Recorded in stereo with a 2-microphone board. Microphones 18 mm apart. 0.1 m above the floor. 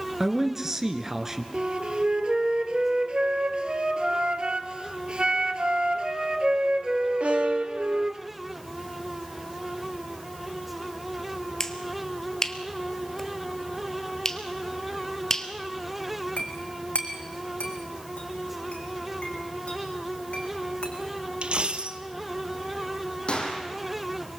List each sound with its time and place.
0.2 s a man speaking: 20° right (ahead or behind), 1.6 m
1.5 s a flute: 50° right (ahead or behind), 1.5 m
7.2 s a violin: 75° right (ahead or behind), 1.1 m
11.6 s a finger snap: 25° left (ahead or behind), 1.5 m
16.4 s a clink: 70° left (ahead or behind), 4 m
21.4 s a dropped coin: 60° right (ahead or behind), 1.1 m
23.3 s a gunshot: 55° left (ahead or behind), 4.5 m